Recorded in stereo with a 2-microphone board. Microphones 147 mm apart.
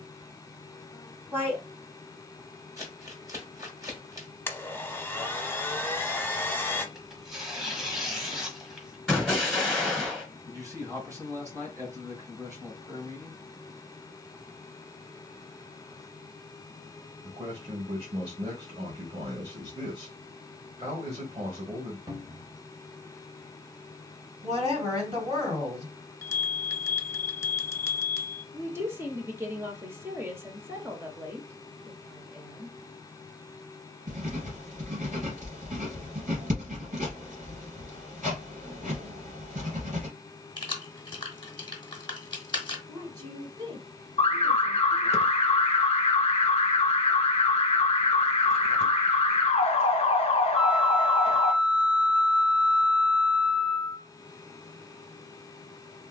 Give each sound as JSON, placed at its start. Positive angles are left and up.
{"t": 1.3, "sound": "a woman speaking", "side_deg": -15, "distance_m": 2.5}
{"t": 2.8, "sound": "crumpling", "side_deg": -25, "distance_m": 1.1}
{"t": 4.5, "sound": "a blender", "side_deg": 15, "distance_m": 0.6}
{"t": 7.0, "sound": "tearing paper", "side_deg": -5, "distance_m": 1.0}
{"t": 9.1, "sound": "an explosion", "side_deg": 0, "distance_m": 1.6}
{"t": 10.5, "sound": "a man speaking", "side_deg": -20, "distance_m": 2.0}
{"t": 17.2, "sound": "a man speaking", "side_deg": -40, "distance_m": 1.2}
{"t": 22.1, "sound": "a cupboard door", "side_deg": -30, "distance_m": 0.9}
{"t": 24.4, "sound": "a woman speaking", "side_deg": -45, "distance_m": 3.0}
{"t": 26.2, "sound": "a bell", "side_deg": 20, "distance_m": 0.7}
{"t": 28.5, "sound": "a woman speaking", "side_deg": -15, "distance_m": 0.9}
{"t": 34.1, "sound": "writing", "side_deg": -65, "distance_m": 2.0}
{"t": 40.6, "sound": "keys jangling", "side_deg": 35, "distance_m": 1.0}
{"t": 42.9, "sound": "a woman speaking", "side_deg": -30, "distance_m": 2.5}
{"t": 44.2, "sound": "an alarm", "side_deg": 45, "distance_m": 0.7}
{"t": 50.5, "sound": "a flute", "side_deg": -10, "distance_m": 0.8}